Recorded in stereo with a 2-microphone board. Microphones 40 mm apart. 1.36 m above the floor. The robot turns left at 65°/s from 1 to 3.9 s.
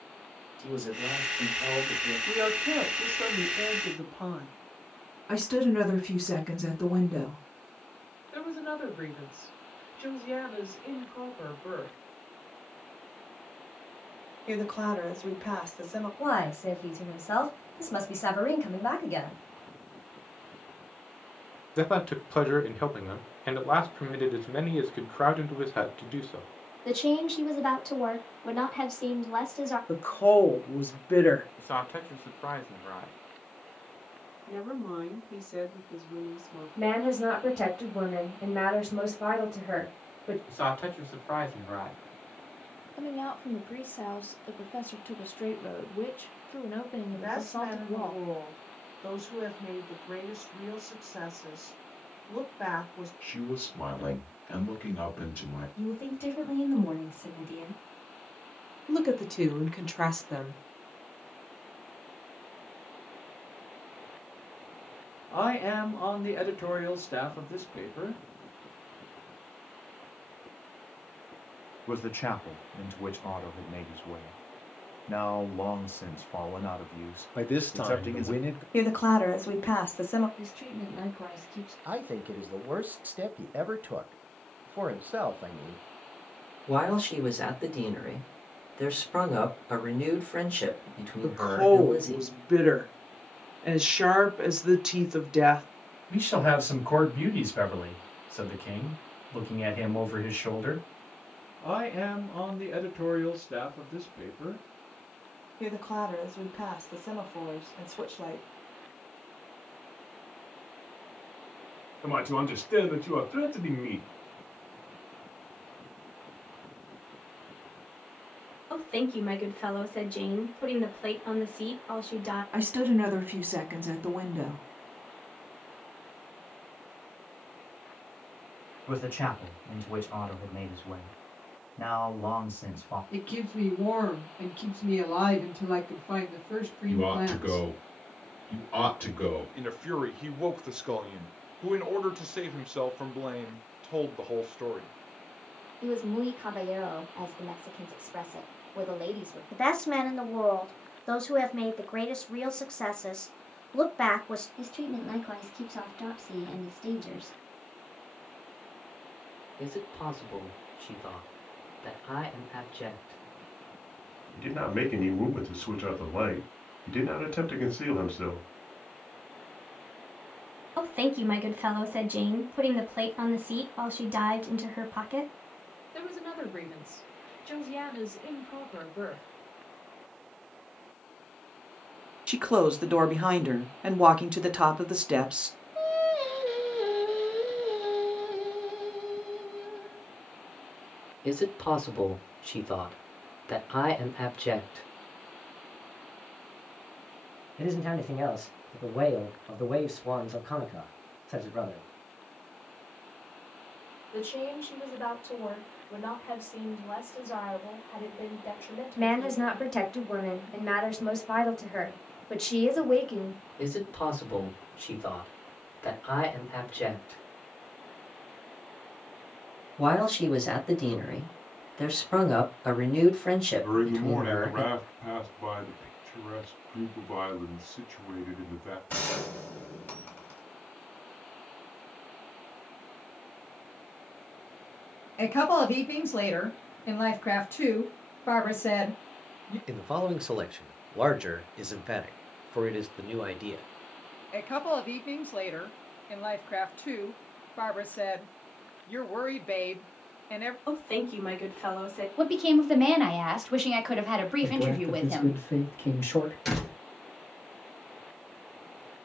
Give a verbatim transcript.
He was at last compelled to say, "We are kept just on the edge of the pond." I stood another few seconds at the window. There was another grievance, Josiana's improper birth. Hear the clatter as we pass the cinema. Why, said he to himself, this must be Savareen coming back again. Zephyr took pleasure in helping them, and at last permitted as many as could crowd into his hut to do so. The change he was about to work would not have seemed less desirable. The cold was bitter. He saw a touch of surprise in her eye. Never mind, he said with his winning smile. Man has not protected woman in matters most vital to her, but he saw a touch of surprise in her eye. Coming out from the priest's house, the professor took a straight road, which, through an opening in the basaltic wall, world, those who have made the greatest real successes look back with. She was smiling and looking up into my. You will think differently in the morning, Cynthia. Look at the two and contrast them. I am on the editorial staff of this paper. Was the chapel into which Otto had made his way, now long since fallen out of use. By this time, the wind... Hear the clatter as we pass the cinema. His treatment likewise keeps... I think it is the worst step he ever took. For himself, I mean. While she was at the deanery, there sprung up a renewed friendship between the her and Lizzie. The cold was bitter, as sharp as the teeth of death. We shall have some court beauties, Beverly, said the king, looking at him over his shoulder. I am on the editorial staff of this paper. Hear the clatter as we pass the semaphores and switchlight. Am I to understand that you are threatening me? Oh, thank you, my good fellow, said Jane, putting the plate on the seat while she died. I stood another few seconds at the window. It was the chapel into which Otto had made his way, now long since fallen. It keeps me warm and keeps me alive until I can find the first green plants. You ought to go. You ought to go. In a fury, he woke the scullion, who, in order to save himself from blame, told the whole story. He was muy caballero, as the Mexicans express it, where the ladies were. The best men in the world, those who have made the greatest real successes, look back with... His treatment likewise keeps off dropsy and the stagers. Is it possible, she thought, that I am abject? He did not make any movement to switch out the light. He did not attempt to conceal himself. Oh, thank you, my good fellow, said Jane, putting the plate on the seat while she dived into her pocket. There was another grievance, Josiana's improper birth. She closed the door behind her, and walking to the top of the steps, Is it possible, she thought, that I am abject? It isn't anything else but the wail of the wave swans of Connaught, said his brother. The change he was about to work would not have seemed less desirable had it been detrimental. Man has not protected woman in matters most vital to her, but she is awaking. Is it possible, she thought, that I am abject? While she was at the deanery, there sprung up a renewed friendship between her. Early in the morning, a raft passed by the picturesque group of islands situated in the vast. A couple of evenings later, in Lifecraft two, Barbara said, in the following selection, larger is emphatic, for it is the new idea. A couple of evenings later, in Lifecraft two, Barbara said, you're worried, babe. And every- oh, thank you, my good fellow, said. What became of the man, I asked, wishing I could have had a brief the interview with his him. Good faith came short.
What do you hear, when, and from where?
0.6 s a man speaking: 20° right, 1.8 m; by 2.2 s 95° right, 1.8 m
2.3 s a woman speaking: 65° right, 0.8 m; by 4.5 s 175° right, 0.8 m
5.3 s a woman speaking: 10° left (ahead or behind), 1.8 m
8.3 s a woman speaking: 50° left (ahead or behind), 2 m
14.5 s a woman speaking: 20° left (ahead or behind), 1.2 m
16.2 s a woman speaking: 75° left (ahead or behind), 1.3 m
21.8 s a man speaking: 25° left (ahead or behind), 0.7 m
26.9 s a woman speaking: 15° left (ahead or behind), 1.5 m
29.9 s a woman speaking: 55° left (ahead or behind), 0.6 m
31.6 s a man speaking: 50° left (ahead or behind), 0.7 m
34.5 s a woman speaking: 25° left (ahead or behind), 1.7 m
36.8 s a woman speaking: 10° left (ahead or behind), 1.2 m
40.5 s a man speaking: 60° left (ahead or behind), 1.4 m
43.0 s a woman speaking: 45° left (ahead or behind), 0.7 m
47.1 s a woman speaking: centre (ahead or behind), 1.1 m
53.2 s a man speaking: 40° left (ahead or behind), 1.8 m
55.8 s a woman speaking: 65° left (ahead or behind), 1.8 m
58.9 s a woman speaking: 5° left (ahead or behind), 0.7 m
65.3 s a man speaking: 70° left (ahead or behind), 0.9 m
71.9 s a man speaking: 60° left (ahead or behind), 0.5 m
77.3 s a man speaking: 45° left (ahead or behind), 0.5 m
78.7 s a woman speaking: 60° left (ahead or behind), 0.8 m
80.4 s a woman speaking: 10° left (ahead or behind), 1.3 m
81.8 s a man speaking: 45° right (ahead or behind), 0.5 m
86.7 s a man speaking: 35° left (ahead or behind), 1.5 m
91.2 s a woman speaking: 20° right (ahead or behind), 0.7 m
96.1 s a man speaking: 60° left (ahead or behind), 1.9 m
101.6 s a man speaking: 10° left (ahead or behind), 2 m
105.6 s a woman speaking: 30° left (ahead or behind), 0.9 m
112.0 s a man speaking: 55° left (ahead or behind), 1.8 m
118.7 s a woman speaking: 35° left (ahead or behind), 1.4 m
122.5 s a woman speaking: 55° right (ahead or behind), 0.8 m
128.9 s a man speaking: 55° left (ahead or behind), 1.8 m
133.1 s a woman speaking: 45° left (ahead or behind), 1.5 m
136.9 s a man speaking: 50° left (ahead or behind), 2 m
139.6 s a man speaking: 20° right (ahead or behind), 0.5 m
145.8 s a woman speaking: 35° right (ahead or behind), 0.8 m
149.5 s a woman speaking: 20° left (ahead or behind), 0.8 m
154.6 s a woman speaking: 20° left (ahead or behind), 1.8 m
159.6 s a man speaking: 45° left (ahead or behind), 2.5 m
164.4 s a man speaking: 35° left (ahead or behind), 1.5 m
170.8 s a woman speaking: 45° right (ahead or behind), 1.1 m
175.9 s a woman speaking: 30° left (ahead or behind), 1.3 m
182.3 s a man speaking: 25° right (ahead or behind), 0.6 m
185.8 s singing: 10° left (ahead or behind), 1.1 m
191.2 s a man speaking: 25° left (ahead or behind), 1.0 m
197.6 s a man speaking: 10° left (ahead or behind), 1.6 m
204.1 s a woman speaking: 65° left (ahead or behind), 1.6 m
209.0 s a woman speaking: 10° left (ahead or behind), 1.0 m
213.6 s a man speaking: 40° left (ahead or behind), 1.9 m
219.8 s a man speaking: 20° left (ahead or behind), 1.5 m
223.6 s a man speaking: 20° left (ahead or behind), 2.5 m
228.9 s a gunshot: 45° left (ahead or behind), 1.5 m
235.2 s a woman speaking: 70° left (ahead or behind), 0.8 m
239.7 s a man speaking: 15° right (ahead or behind), 0.5 m
244.3 s a woman speaking: 45° left (ahead or behind), 0.5 m
250.7 s a woman speaking: 40° left (ahead or behind), 1.6 m
252.2 s a woman speaking: 10° right (ahead or behind), 1.0 m
254.4 s a man speaking: 75° left (ahead or behind), 1.1 m
256.4 s a door slam: 5° left (ahead or behind), 1.7 m